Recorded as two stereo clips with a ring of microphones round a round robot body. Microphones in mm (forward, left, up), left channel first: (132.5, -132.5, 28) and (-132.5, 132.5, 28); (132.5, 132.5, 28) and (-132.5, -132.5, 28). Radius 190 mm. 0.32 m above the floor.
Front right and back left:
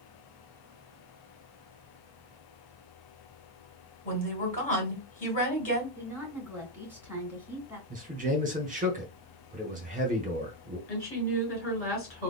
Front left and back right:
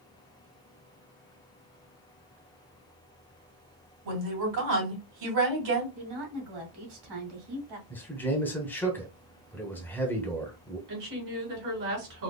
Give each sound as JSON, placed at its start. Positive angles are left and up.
{"t": 4.0, "sound": "a woman speaking", "azimuth_deg": -110, "distance_m": 2.5}
{"t": 6.0, "sound": "a woman speaking", "azimuth_deg": -140, "distance_m": 2.0}
{"t": 7.9, "sound": "a man speaking", "azimuth_deg": 120, "distance_m": 1.1}
{"t": 10.9, "sound": "a woman speaking", "azimuth_deg": -110, "distance_m": 2.5}